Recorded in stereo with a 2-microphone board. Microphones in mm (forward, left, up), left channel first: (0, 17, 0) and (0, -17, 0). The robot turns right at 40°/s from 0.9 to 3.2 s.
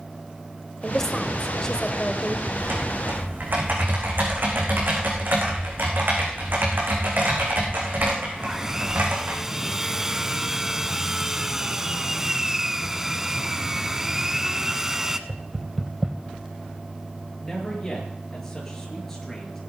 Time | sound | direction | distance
0.8 | a woman speaking | 15° left (ahead or behind) | 1.0 m
2.6 | typing on a keyboard | 90° right | 5 m
8.4 | sawing | 15° right (ahead or behind) | 0.8 m
15.3 | knocking | 15° right (ahead or behind) | 0.9 m
17.4 | a man speaking | 10° left (ahead or behind) | 7 m